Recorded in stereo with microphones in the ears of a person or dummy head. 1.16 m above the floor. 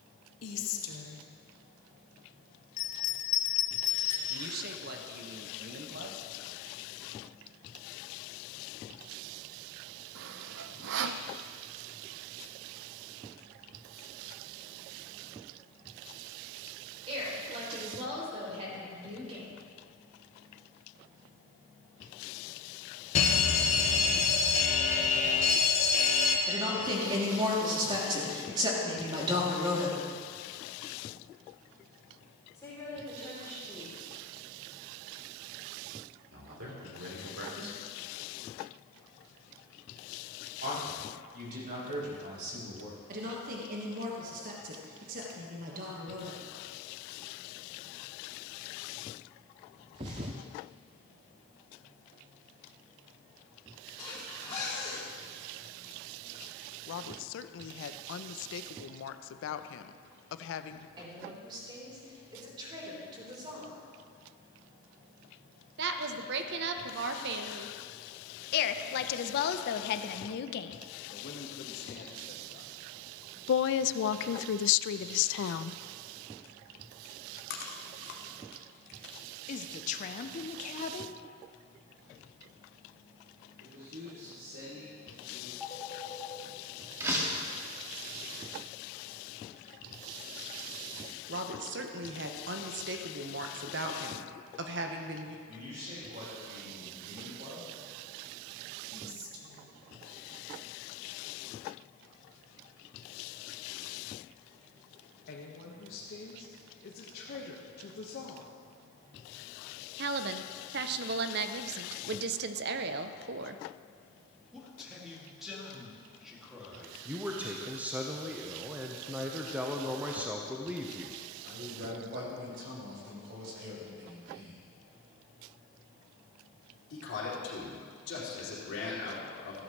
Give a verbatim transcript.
Easter. When you say blood, do you mean human blood? Here, collected as well as though it had a new game. I do not think any more was suspected, except maybe my daughter Rhoda. I do not think any more was suspected, except maybe my daughter Rhoda. Robert certainly had unmistakable marks about him of having... Anyone who stays is a traitor to the Tsar. That was the breaking up of our family. Eric liked it as well as though it had been a new game. The women couldn't stand it. Boy is walking through the street of his town. Is the tramp in the cabin? Robert certainly had unmistakable marks about him of having been... Did you say what the meaning was? Anyone who stays is a traitor to the Tsar. Caliban, fashionable and magnificent, would distance Ariel, poor. What have you done? She cried. You were taken suddenly ill, and neither Della nor myself would leave you. I would rather wipe my tongue off than cause Ariel to be in pain. He caught it too, just as it ran out of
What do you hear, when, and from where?
0.4 s a woman speaking: 80° left, 1.8 m
2.8 s a bell: 40° left (ahead or behind), 0.5 m
4.3 s a man speaking: 55° right (ahead or behind), 1.4 m
10.2 s sawing: 75° right (ahead or behind), 0.6 m
17.1 s a woman speaking: 40° right (ahead or behind), 4.5 m
23.1 s a fire alarm: 40° left (ahead or behind), 1.4 m
26.5 s a woman speaking: 30° right (ahead or behind), 3 m
32.5 s a woman speaking: 20° left (ahead or behind), 3.5 m
36.3 s a man speaking: 80° right, 3.5 m
40.6 s a man speaking: 60° right (ahead or behind), 5 m
43.1 s a woman speaking: 50° right (ahead or behind), 1.5 m
49.9 s a thud: 25° right (ahead or behind), 0.7 m
54.0 s a zipper: 25° left (ahead or behind), 4.5 m
56.9 s a woman speaking: 75° left (ahead or behind), 0.6 m
61.0 s a woman speaking: 30° right (ahead or behind), 3.5 m
65.8 s a woman speaking: 65° right (ahead or behind), 1.0 m
68.5 s a woman speaking: 60° left (ahead or behind), 0.7 m
71.1 s a man speaking: 55° left (ahead or behind), 1.5 m
73.5 s a woman speaking: 70° left (ahead or behind), 0.5 m
77.5 s chewing: 60° left (ahead or behind), 1.2 m
79.5 s a woman speaking: 40° left (ahead or behind), 0.7 m
83.6 s a man speaking: 90° right, 3 m
85.6 s a phone ringing: centre (ahead or behind), 1.4 m
87.0 s a door slam: 15° right (ahead or behind), 1.7 m
91.3 s a woman speaking: 55° right (ahead or behind), 1.1 m
95.5 s a man speaking: 45° right (ahead or behind), 4 m
98.9 s a woman speaking: 60° right (ahead or behind), 3.5 m
105.3 s a woman speaking: 55° left (ahead or behind), 1.4 m
110.0 s a woman speaking: 55° right (ahead or behind), 0.6 m
114.5 s a man speaking: 5° right (ahead or behind), 2.5 m
117.0 s a man speaking: 5° right (ahead or behind), 0.8 m
121.4 s a man speaking: 75° right (ahead or behind), 5 m
126.9 s a man speaking: 65° left (ahead or behind), 3 m